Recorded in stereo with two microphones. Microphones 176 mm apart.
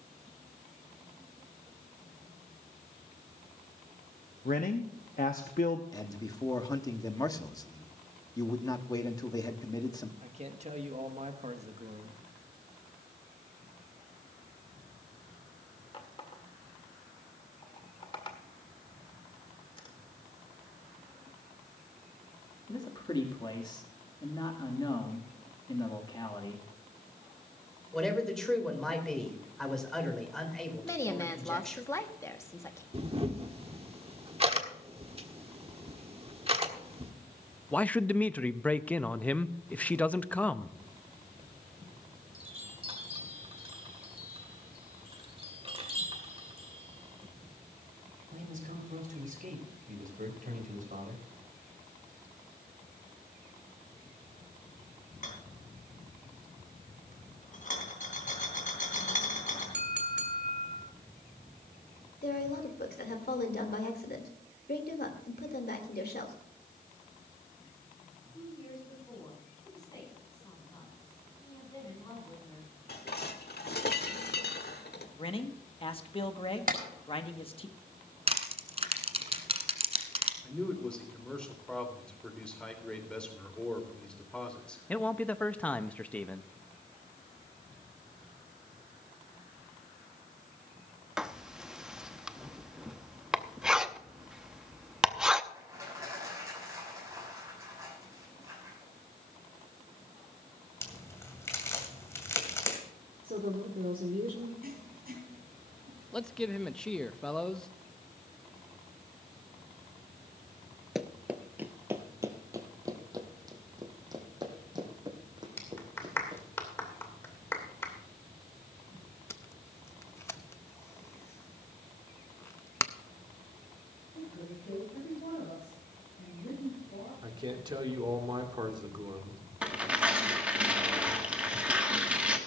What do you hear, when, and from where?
4.5 s a man speaking: 55° left (ahead or behind), 0.8 m
5.9 s a man speaking: 20° left (ahead or behind), 1.1 m
10.2 s a man speaking: 40° right (ahead or behind), 1.4 m
15.9 s a running tap: 30° left (ahead or behind), 1.7 m
22.7 s a man speaking: 25° left (ahead or behind), 2.0 m
27.9 s a man speaking: 5° left (ahead or behind), 2.5 m
30.8 s a woman speaking: 15° left (ahead or behind), 1.4 m
32.9 s a camera shutter: 35° right (ahead or behind), 1.2 m
37.7 s a man speaking: 10° left (ahead or behind), 0.5 m
41.4 s a chime: 35° right (ahead or behind), 2 m
48.3 s a man speaking: 50° right (ahead or behind), 4.5 m
55.2 s a rattle: 50° left (ahead or behind), 3.5 m
59.7 s a clink: 85° right, 1.9 m
62.2 s a woman speaking: 70° left (ahead or behind), 3 m
68.3 s a woman speaking: 25° left (ahead or behind), 7.5 m
72.9 s dishes clattering: 75° left (ahead or behind), 1.3 m
75.2 s a man speaking: 35° left (ahead or behind), 1.3 m
76.7 s a clap: 55° right (ahead or behind), 4.5 m
78.3 s crushing: 35° right (ahead or behind), 1.4 m
80.4 s a man speaking: 5° left (ahead or behind), 3 m
84.9 s a man speaking: 10° left (ahead or behind), 0.7 m
91.2 s writing: 5° right (ahead or behind), 0.6 m
95.5 s crushing: 15° right (ahead or behind), 6 m
100.8 s a crack: 15° left (ahead or behind), 2.5 m
103.2 s a woman speaking: 60° right (ahead or behind), 1.7 m
104.6 s writing: 60° right (ahead or behind), 3.5 m
106.1 s a man speaking: 5° left (ahead or behind), 0.5 m
111.0 s running footsteps: centre (ahead or behind), 0.9 m; by 116.4 s 25° right (ahead or behind), 4 m
115.6 s a clap: 15° left (ahead or behind), 2.5 m
119.3 s tape being pulled: 15° left (ahead or behind), 0.7 m
124.2 s a woman speaking: 65° left (ahead or behind), 8 m
127.2 s a man speaking: 30° right (ahead or behind), 2 m
129.6 s tearing paper: 10° right (ahead or behind), 1.7 m